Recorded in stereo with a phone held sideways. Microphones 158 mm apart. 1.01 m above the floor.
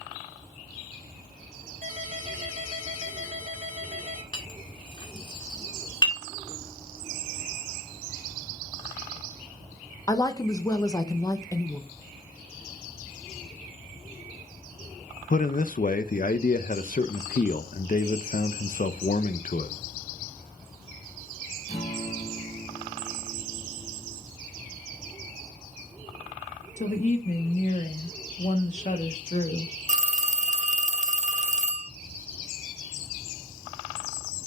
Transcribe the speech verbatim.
I like him as well as I can like anyone. Put in this way, the idea had a certain appeal, and David found himself warming to it. Till the evening nearing, one the shutters drew.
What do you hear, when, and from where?
1.8 s a ringtone: 55° right (ahead or behind), 3.5 m
4.3 s a clink: 30° left (ahead or behind), 1.9 m
10.1 s a woman speaking: 20° left (ahead or behind), 0.8 m
15.3 s a man speaking: 60° left (ahead or behind), 0.5 m
21.7 s a guitar: 45° left (ahead or behind), 1.6 m
26.8 s a woman speaking: 50° left (ahead or behind), 1.2 m
29.9 s a phone ringing: 50° right (ahead or behind), 0.6 m